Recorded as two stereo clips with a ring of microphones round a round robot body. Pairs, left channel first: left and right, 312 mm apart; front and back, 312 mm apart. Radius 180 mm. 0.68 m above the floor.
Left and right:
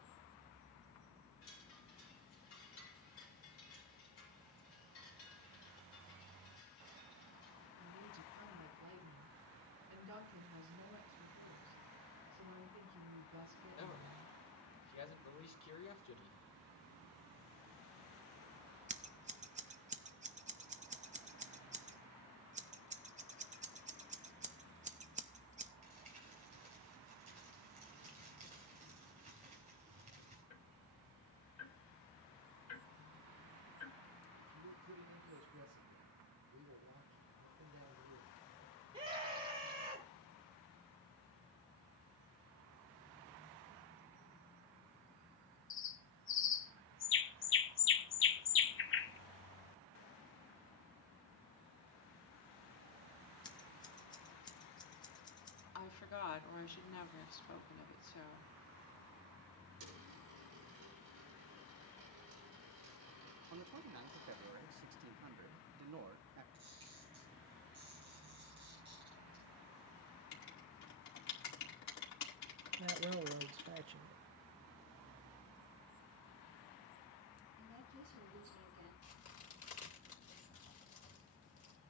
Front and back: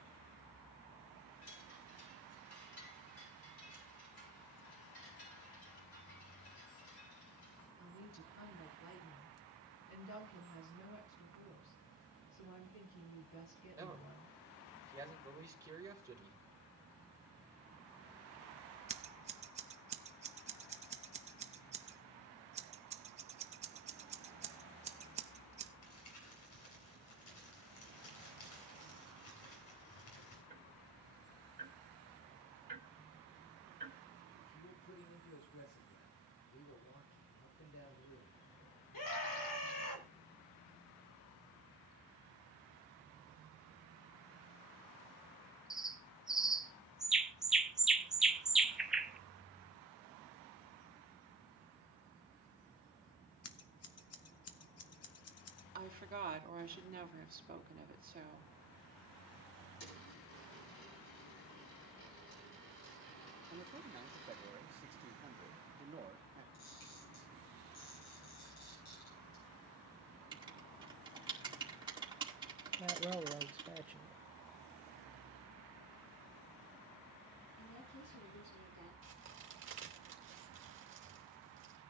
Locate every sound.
1.4 s a chime: 35° left, 6.5 m
7.8 s a woman speaking: 45° right, 5.5 m
13.8 s a man speaking: 100° left, 2.5 m
18.9 s scissors: 135° right, 0.8 m
25.8 s crumpling: 25° right, 3.5 m
30.5 s ticking: 120° left, 2 m
34.3 s a man speaking: 45° right, 3 m
38.9 s a scream: 15° right, 3.5 m
45.7 s a bird: 95° left, 0.9 m
53.4 s scissors: 15° left, 1.0 m
55.8 s a woman speaking: 120° left, 1.8 m
59.8 s a dropped coin: 40° right, 6.5 m
63.5 s a man speaking: 110° right, 0.9 m
66.5 s a camera shutter: 15° right, 8.5 m
70.3 s writing: 105° left, 2.0 m
72.8 s a man speaking: 100° right, 0.6 m
77.6 s a woman speaking: 35° right, 7 m
79.0 s a crack: 130° left, 2 m